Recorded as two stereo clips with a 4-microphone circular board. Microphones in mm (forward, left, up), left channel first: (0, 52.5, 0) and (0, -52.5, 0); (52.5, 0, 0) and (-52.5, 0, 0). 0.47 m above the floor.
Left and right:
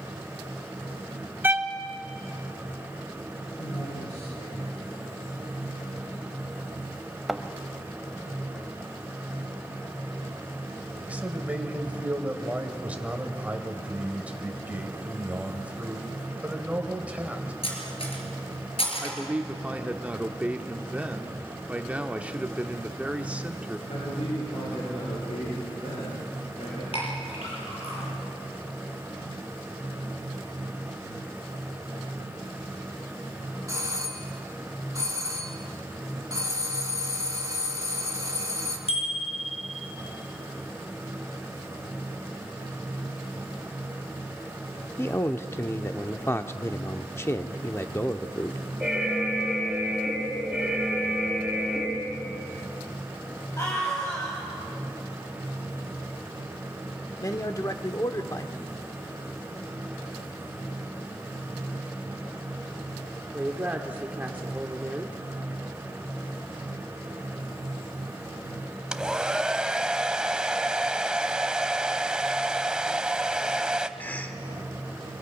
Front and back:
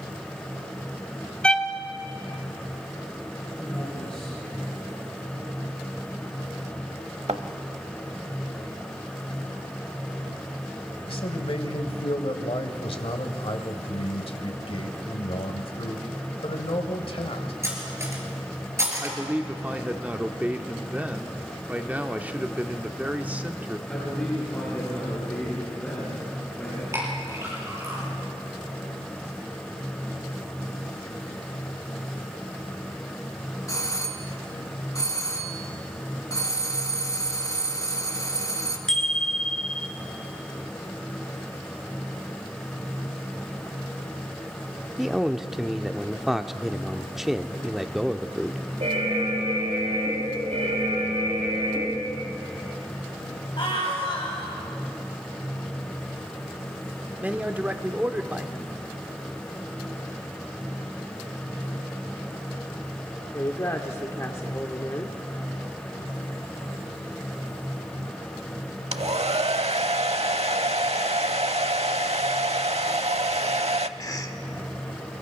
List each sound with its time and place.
1.4 s a violin: 60° right, 1.0 m
3.6 s a man speaking: 80° left, 8 m
7.3 s a thud: straight behind, 0.9 m
11.1 s a man speaking: 15° right, 1.7 m
17.6 s cutlery clinking: 115° left, 4.5 m
19.0 s a man speaking: 135° right, 0.9 m
23.9 s a man speaking: 80° left, 8.5 m
26.9 s a clink: 115° left, 8.5 m
33.7 s a doorbell: 45° right, 1.8 m
38.9 s a bicycle bell: 85° left, 4.5 m
45.0 s a man speaking: 95° left, 0.7 m
48.8 s an alarm: 175° right, 8.5 m
53.6 s a scream: 30° left, 3.5 m
57.2 s a man speaking: 115° left, 0.9 m
63.3 s a woman speaking: 30° right, 1.1 m
68.9 s a hair dryer: 170° right, 0.7 m
74.0 s a cough: 25° left, 1.4 m